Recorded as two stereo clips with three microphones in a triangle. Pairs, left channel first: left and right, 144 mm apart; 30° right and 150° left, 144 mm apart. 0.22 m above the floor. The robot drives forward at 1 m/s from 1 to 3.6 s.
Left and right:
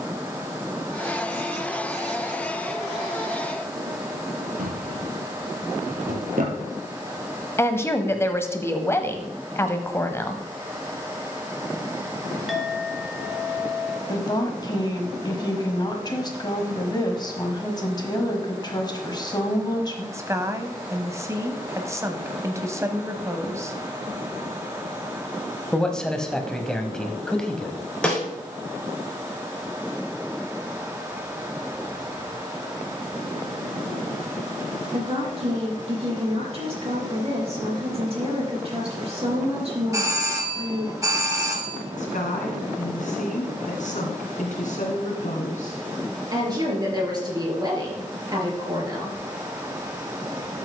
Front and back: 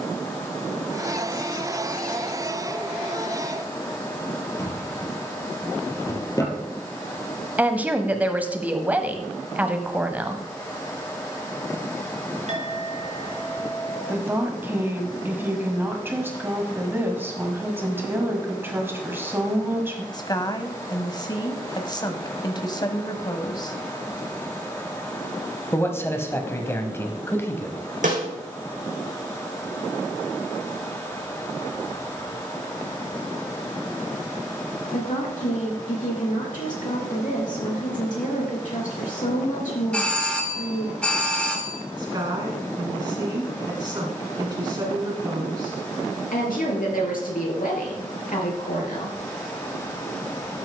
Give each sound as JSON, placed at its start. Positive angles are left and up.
{"t": 4.6, "sound": "a drawer", "azimuth_deg": -95, "distance_m": 2.5}
{"t": 7.6, "sound": "a woman speaking", "azimuth_deg": 100, "distance_m": 1.0}
{"t": 12.5, "sound": "a clink", "azimuth_deg": 180, "distance_m": 1.8}
{"t": 14.1, "sound": "a woman speaking", "azimuth_deg": 90, "distance_m": 1.6}
{"t": 20.1, "sound": "a woman speaking", "azimuth_deg": -40, "distance_m": 1.0}
{"t": 25.7, "sound": "a man speaking", "azimuth_deg": 15, "distance_m": 1.1}
{"t": 28.0, "sound": "a snare drum", "azimuth_deg": 175, "distance_m": 3.5}
{"t": 34.9, "sound": "a woman speaking", "azimuth_deg": -45, "distance_m": 4.0}
{"t": 39.9, "sound": "a doorbell", "azimuth_deg": -100, "distance_m": 1.5}
{"t": 42.0, "sound": "a woman speaking", "azimuth_deg": 95, "distance_m": 2.5}
{"t": 46.3, "sound": "a woman speaking", "azimuth_deg": -30, "distance_m": 4.0}